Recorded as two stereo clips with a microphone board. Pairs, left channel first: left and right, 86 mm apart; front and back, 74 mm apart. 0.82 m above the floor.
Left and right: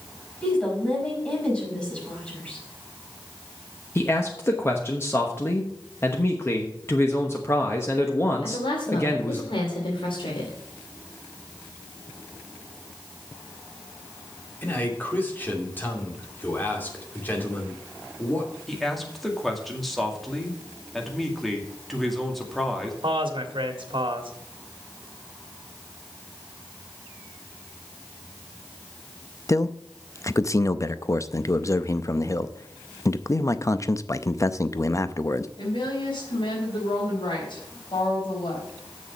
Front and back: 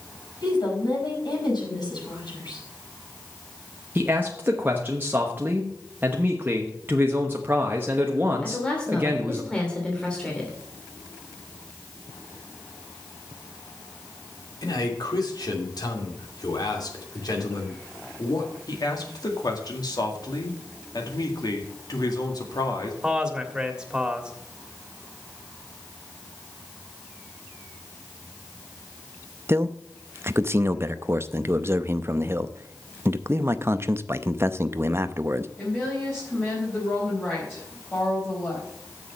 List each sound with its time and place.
0.4 s a woman speaking: 10° left, 6 m
4.0 s a man speaking: 135° left, 1.0 m
8.4 s a woman speaking: 75° left, 2.5 m
14.6 s a man speaking: 20° left, 2.5 m
18.7 s a man speaking: straight ahead, 2 m
23.0 s a man speaking: 100° right, 1.6 m
29.5 s a man speaking: 135° left, 0.5 m
35.6 s a woman speaking: 65° left, 4 m